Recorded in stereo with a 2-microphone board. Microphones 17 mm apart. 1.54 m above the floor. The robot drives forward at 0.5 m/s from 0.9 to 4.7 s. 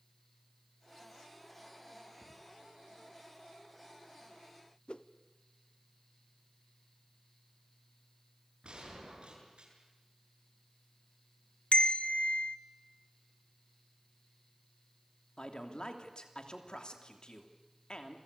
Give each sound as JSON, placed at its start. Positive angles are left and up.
{"t": 2.2, "sound": "a thud", "side_deg": 0, "distance_m": 6.5}
{"t": 4.9, "sound": "a whoosh", "side_deg": 75, "distance_m": 0.9}
{"t": 8.6, "sound": "a gunshot", "side_deg": -75, "distance_m": 9.0}
{"t": 11.7, "sound": "a bell", "side_deg": 70, "distance_m": 1.2}
{"t": 15.4, "sound": "a man speaking", "side_deg": 50, "distance_m": 3.0}